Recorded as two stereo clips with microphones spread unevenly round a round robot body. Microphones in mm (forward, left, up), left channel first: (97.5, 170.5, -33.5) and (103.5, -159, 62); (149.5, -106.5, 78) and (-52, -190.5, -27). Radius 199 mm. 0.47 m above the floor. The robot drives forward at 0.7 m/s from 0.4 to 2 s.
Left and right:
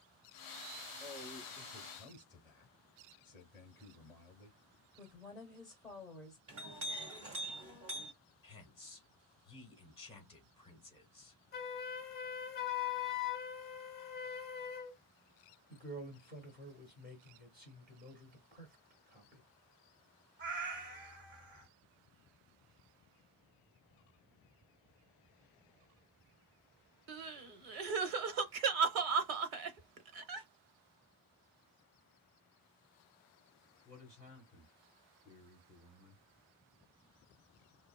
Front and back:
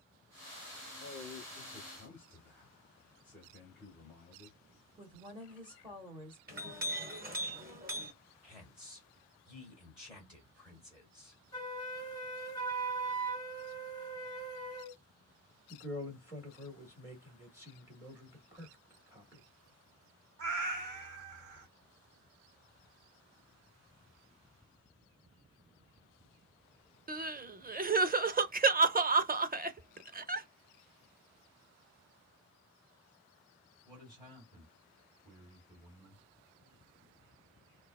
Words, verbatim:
Oh, if it comes to that, said Vancouver mildly. With one of his followers. Hence, ye enchanted princes. The girl in front of her was making it seem to Mildred the perfect copy. Oh, God! What has happened? Queried the woman.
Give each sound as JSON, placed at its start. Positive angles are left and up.
{"t": 1.0, "sound": "a man speaking", "azimuth_deg": 35, "distance_m": 0.9}
{"t": 5.0, "sound": "a woman speaking", "azimuth_deg": 165, "distance_m": 1.1}
{"t": 6.5, "sound": "a clink", "azimuth_deg": -155, "distance_m": 1.0}
{"t": 8.4, "sound": "a woman speaking", "azimuth_deg": 155, "distance_m": 1.3}
{"t": 11.5, "sound": "a flute", "azimuth_deg": 120, "distance_m": 0.7}
{"t": 15.7, "sound": "a man speaking", "azimuth_deg": -165, "distance_m": 1.0}
{"t": 20.4, "sound": "a cat meowing", "azimuth_deg": -160, "distance_m": 1.7}
{"t": 27.1, "sound": "crying", "azimuth_deg": -100, "distance_m": 0.5}
{"t": 33.9, "sound": "a man speaking", "azimuth_deg": 155, "distance_m": 1.7}